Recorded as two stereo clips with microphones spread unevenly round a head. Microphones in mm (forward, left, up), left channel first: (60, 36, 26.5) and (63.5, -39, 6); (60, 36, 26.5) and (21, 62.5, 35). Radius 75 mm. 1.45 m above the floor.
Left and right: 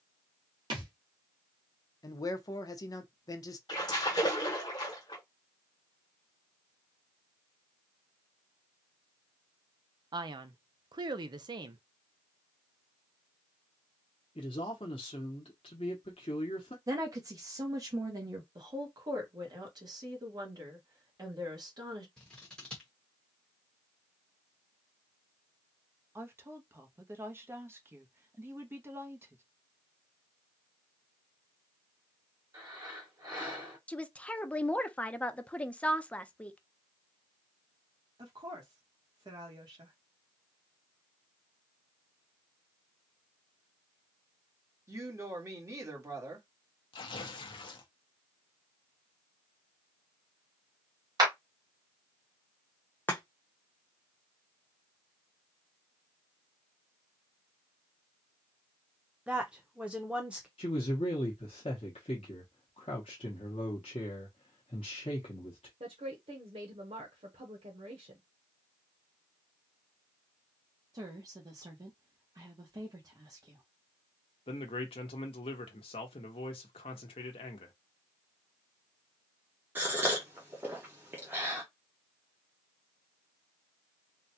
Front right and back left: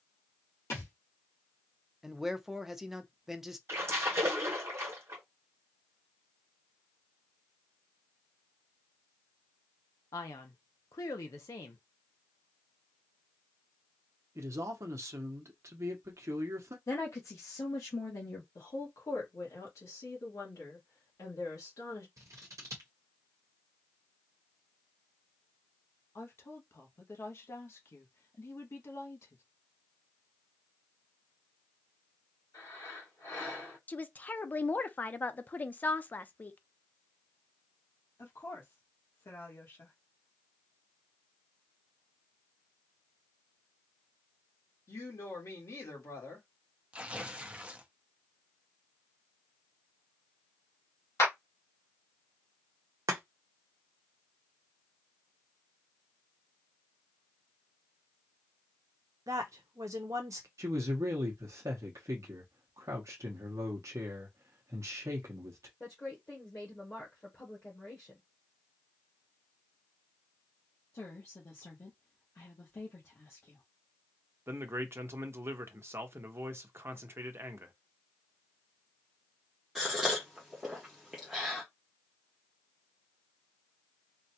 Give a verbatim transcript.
And wherefore has he not been just... Ion. Clearly the same. It is often assumed to be a peculiar thing. Then I could see so much more than your... The whole court went out to see the wonder, and their astonished... I've told Papa that I should ask you, and he would be delighted. She was terribly mortified about the pudding sauce last week. Of course, said Alyosha. You nor me neither, brother. That was in one... She was a really pathetic figure, crouched in her low chair and shaken with... T Such great things made him a mark for public admiration. Sir, said the servant, I have a favor to ask you. Then the great gentleman delivered himself in a voice of concentrated anger.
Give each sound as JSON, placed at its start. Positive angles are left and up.
{"t": 0.7, "sound": "a thud", "azimuth_deg": -65, "distance_m": 1.7}
{"t": 2.0, "sound": "a man speaking", "azimuth_deg": 70, "distance_m": 0.8}
{"t": 3.7, "sound": "a splash", "azimuth_deg": 140, "distance_m": 1.1}
{"t": 10.1, "sound": "a man speaking", "azimuth_deg": -60, "distance_m": 0.5}
{"t": 14.3, "sound": "a man speaking", "azimuth_deg": 140, "distance_m": 0.8}
{"t": 16.9, "sound": "a woman speaking", "azimuth_deg": -40, "distance_m": 1.0}
{"t": 18.6, "sound": "a woman speaking", "azimuth_deg": -50, "distance_m": 1.6}
{"t": 22.2, "sound": "scissors", "azimuth_deg": 180, "distance_m": 0.7}
{"t": 26.1, "sound": "a woman speaking", "azimuth_deg": -35, "distance_m": 0.9}
{"t": 32.5, "sound": "breathing", "azimuth_deg": -50, "distance_m": 2.5}
{"t": 33.9, "sound": "a woman speaking", "azimuth_deg": 15, "distance_m": 0.7}
{"t": 38.2, "sound": "a woman speaking", "azimuth_deg": -60, "distance_m": 1.2}
{"t": 44.9, "sound": "a woman speaking", "azimuth_deg": -40, "distance_m": 1.8}
{"t": 46.9, "sound": "tearing paper", "azimuth_deg": 80, "distance_m": 0.7}
{"t": 51.2, "sound": "a clap", "azimuth_deg": -55, "distance_m": 1.6}
{"t": 53.1, "sound": "chopping", "azimuth_deg": 170, "distance_m": 0.6}
{"t": 59.3, "sound": "a woman speaking", "azimuth_deg": -170, "distance_m": 0.5}
{"t": 60.6, "sound": "a man speaking", "azimuth_deg": 140, "distance_m": 0.7}
{"t": 65.8, "sound": "a woman speaking", "azimuth_deg": -110, "distance_m": 0.7}
{"t": 70.9, "sound": "a woman speaking", "azimuth_deg": -60, "distance_m": 0.9}
{"t": 74.5, "sound": "a man speaking", "azimuth_deg": 115, "distance_m": 0.9}
{"t": 79.8, "sound": "a gasp", "azimuth_deg": -165, "distance_m": 1.0}